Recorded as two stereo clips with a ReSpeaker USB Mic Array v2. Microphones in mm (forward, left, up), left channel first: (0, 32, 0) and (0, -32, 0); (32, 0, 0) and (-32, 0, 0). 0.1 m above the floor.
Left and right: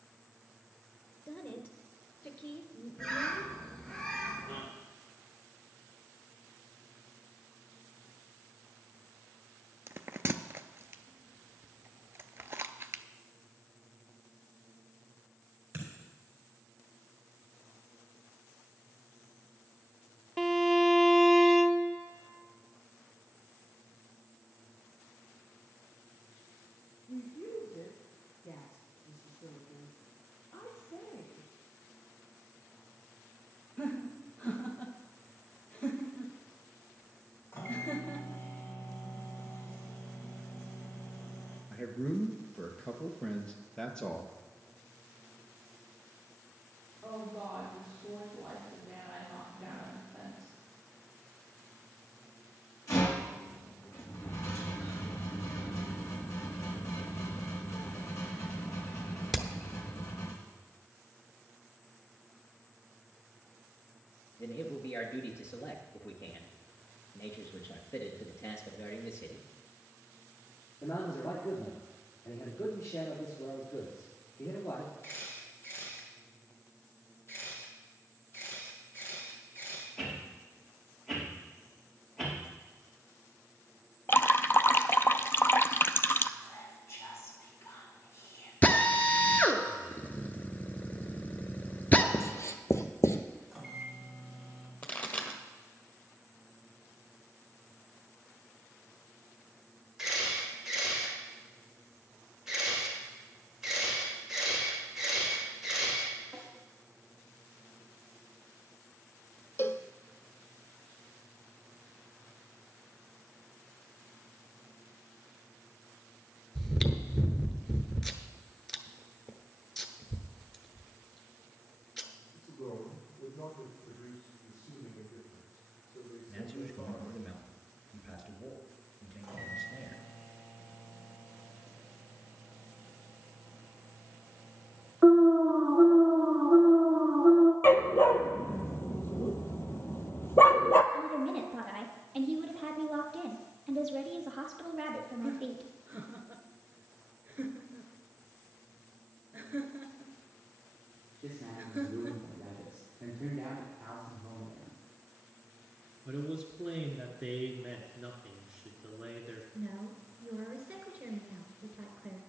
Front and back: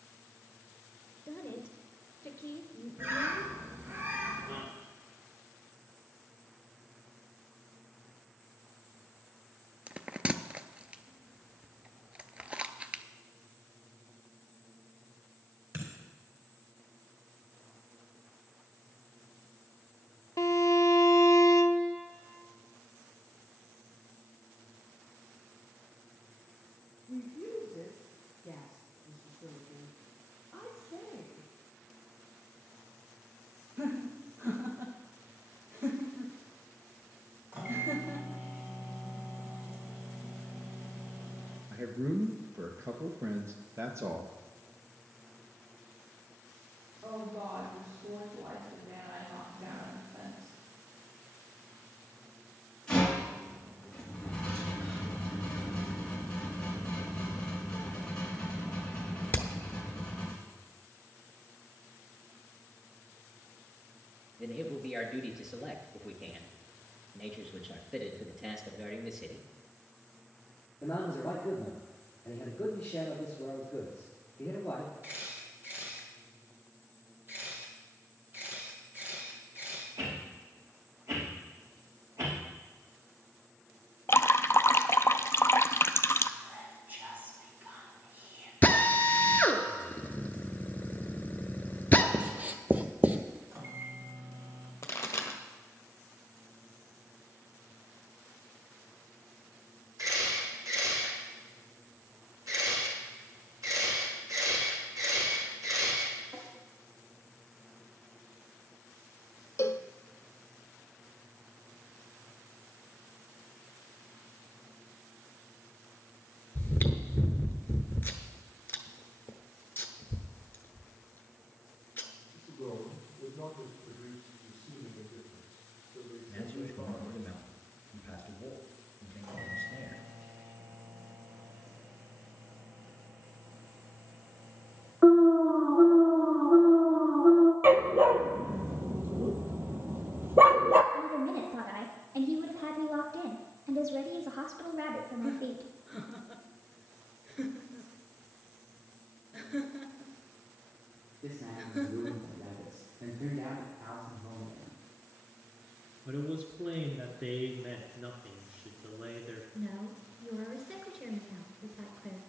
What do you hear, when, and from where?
1.2 s a woman speaking: 40° left, 2 m
3.0 s a bird: 160° left, 1.9 m
4.5 s a man speaking: 145° left, 4.5 m
9.9 s a bell: 115° right, 0.6 m
15.7 s a dropped coin: 145° right, 4 m
20.4 s a violin: 5° left, 0.6 m
27.1 s a woman speaking: 90° left, 3.5 m
33.8 s laughter: 150° left, 2.5 m
37.5 s a microwave: 130° left, 3 m
41.7 s a man speaking: 160° left, 2 m
47.0 s a woman speaking: straight behind, 6 m
52.9 s a rattle: 75° left, 4.5 m
59.3 s hammering: 5° right, 0.9 m
64.4 s a man speaking: 100° left, 2.5 m
70.8 s a man speaking: 70° left, 3.5 m
75.0 s a camera shutter: 130° left, 2.5 m
80.0 s a whoosh: 175° left, 5 m
84.1 s dripping: 40° left, 0.5 m
86.4 s whispering: 125° left, 5 m
88.6 s a drill: 45° left, 1.0 m
92.1 s writing: 120° left, 0.9 m
93.5 s a microwave: straight behind, 3.5 m
94.8 s a pop: 35° left, 1.7 m
100.0 s a camera shutter: 175° right, 6 m
106.3 s a snare drum: 175° right, 4.5 m
109.6 s a cowbell: 40° left, 0.6 m
116.5 s chewing: 5° left, 1.0 m
122.3 s a man speaking: 80° left, 5.5 m
126.3 s a man speaking: 30° left, 1.8 m
129.2 s a microwave: 170° right, 6 m
135.0 s an alarm: 130° right, 1.0 m
137.6 s a dog barking: 135° left, 0.7 m
140.9 s a woman speaking: 170° right, 3 m
145.2 s laughter: 105° right, 1.4 m
151.2 s a man speaking: 155° right, 4 m
156.1 s a man speaking: 150° right, 1.4 m
159.5 s a woman speaking: 115° right, 1.5 m